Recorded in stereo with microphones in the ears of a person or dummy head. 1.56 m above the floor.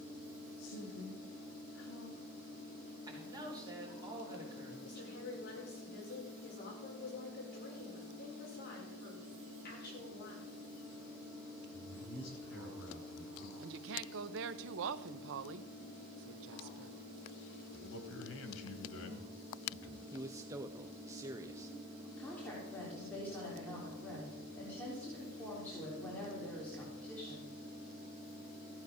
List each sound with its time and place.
0.6 s a woman speaking: 80° left, 2.5 m
3.1 s a man speaking: 25° right (ahead or behind), 4.5 m
4.8 s a woman speaking: 50° left (ahead or behind), 5.5 m
11.7 s a woman speaking: 80° left, 8 m
13.6 s a woman speaking: 70° right (ahead or behind), 0.8 m
17.7 s a man speaking: 80° left, 2 m
20.1 s a man speaking: 20° right (ahead or behind), 0.6 m
22.2 s a woman speaking: 5° left (ahead or behind), 3.5 m